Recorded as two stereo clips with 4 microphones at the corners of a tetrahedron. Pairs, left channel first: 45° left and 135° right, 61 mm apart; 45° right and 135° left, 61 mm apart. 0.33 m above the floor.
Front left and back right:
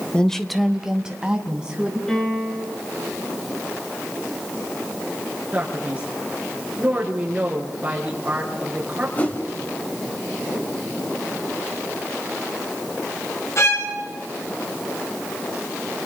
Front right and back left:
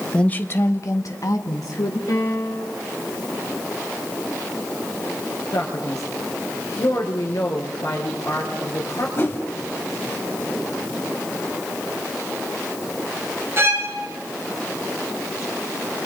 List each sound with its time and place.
0.1 s a woman speaking: 15° left, 0.9 m; by 2.0 s 65° right, 3 m
2.1 s a piano: 40° right, 7.5 m
5.5 s a man speaking: 70° right, 4.5 m
9.2 s a whoosh: 5° right, 2 m
13.6 s a violin: 85° left, 4.5 m